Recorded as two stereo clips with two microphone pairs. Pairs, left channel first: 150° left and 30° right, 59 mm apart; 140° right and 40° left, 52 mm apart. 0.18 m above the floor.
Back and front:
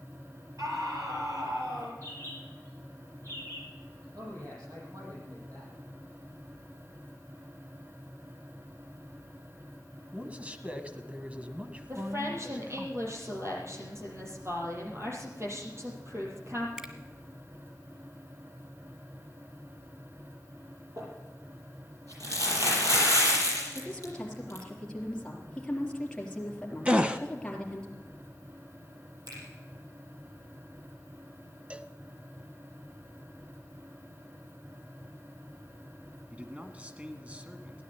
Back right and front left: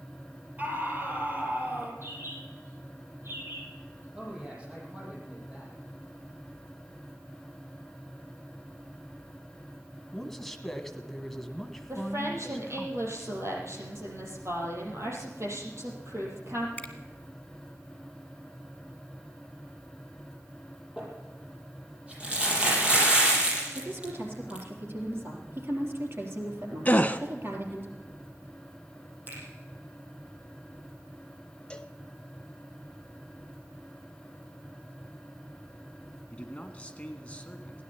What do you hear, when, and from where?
0.6 s a scream: 15° right, 4 m
2.0 s a bird: straight ahead, 4.5 m
4.1 s a man speaking: 30° right, 7 m
10.1 s a man speaking: 60° right, 1.3 m
11.9 s a woman speaking: 10° left, 4.5 m
16.8 s a finger snap: 95° right, 1.7 m
21.0 s crumpling: 30° right, 6.5 m
23.8 s a woman speaking: 75° left, 4 m
26.9 s a gasp: 90° right, 0.8 m
29.3 s a finger snap: 15° right, 6.5 m
31.7 s a cowbell: 80° right, 0.6 m
36.3 s a man speaking: 85° right, 1.6 m